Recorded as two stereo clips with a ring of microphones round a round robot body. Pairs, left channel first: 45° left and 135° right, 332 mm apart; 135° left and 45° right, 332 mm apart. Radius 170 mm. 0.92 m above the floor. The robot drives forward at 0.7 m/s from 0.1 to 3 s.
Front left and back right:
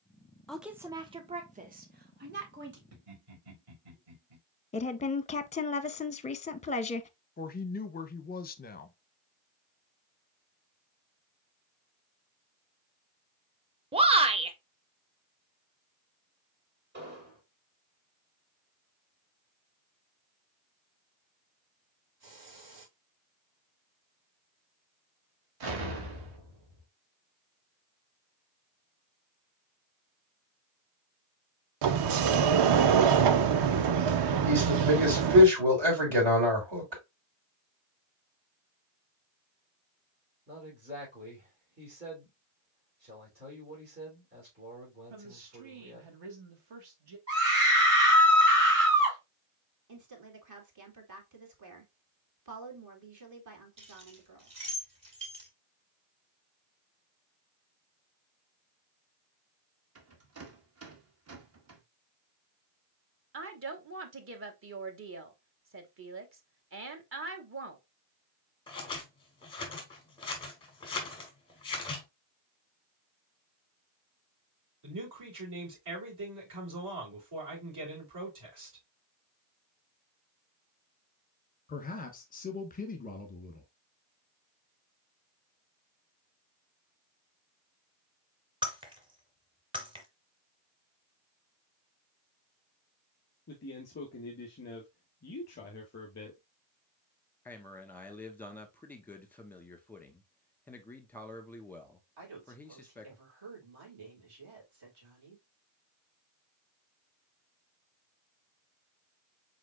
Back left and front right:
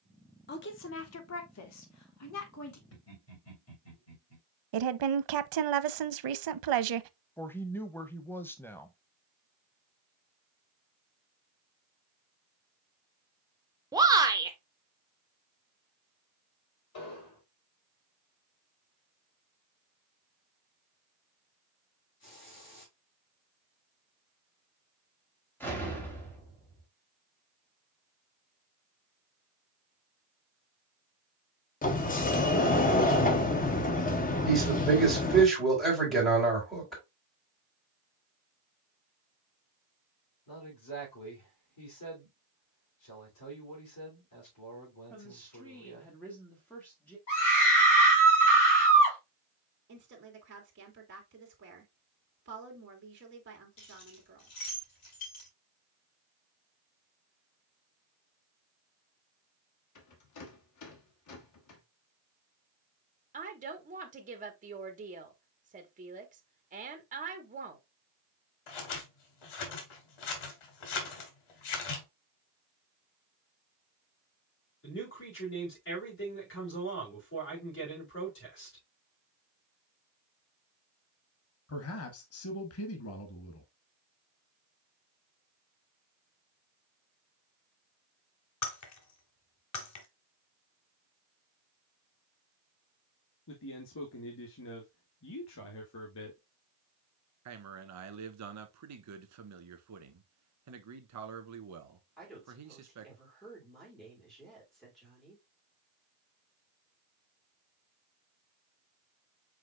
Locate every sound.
0.5 s a woman speaking: 130° left, 0.9 m; by 2.8 s 170° left, 2 m
2.9 s laughter: straight behind, 3.5 m
4.7 s a woman speaking: 25° right, 0.6 m
7.4 s a woman speaking: 60° left, 0.6 m
13.9 s a shout: 100° right, 0.7 m
16.9 s an explosion: 165° left, 3.5 m
22.2 s a hiss: 170° right, 3 m
25.6 s an explosion: 140° right, 1.5 m
31.8 s a sliding door: 160° right, 0.7 m
34.5 s a man speaking: 135° right, 3.5 m
40.5 s a man speaking: 165° left, 3 m
45.1 s a woman speaking: 140° right, 1.5 m
47.3 s a scream: 175° left, 3 m
49.9 s a woman speaking: 100° right, 1.9 m
53.8 s keys jangling: 170° left, 4 m
60.0 s a rattle: 175° left, 1.1 m
63.3 s a woman speaking: 105° right, 1.1 m
68.7 s scissors: 120° left, 1.6 m
74.8 s a man speaking: 170° right, 3 m
81.7 s a man speaking: 105° left, 1.0 m
88.6 s breaking glass: 155° left, 1.0 m
93.5 s a man speaking: 100° left, 1.4 m
97.5 s a man speaking: 40° right, 1.1 m
102.2 s a woman speaking: 135° right, 3 m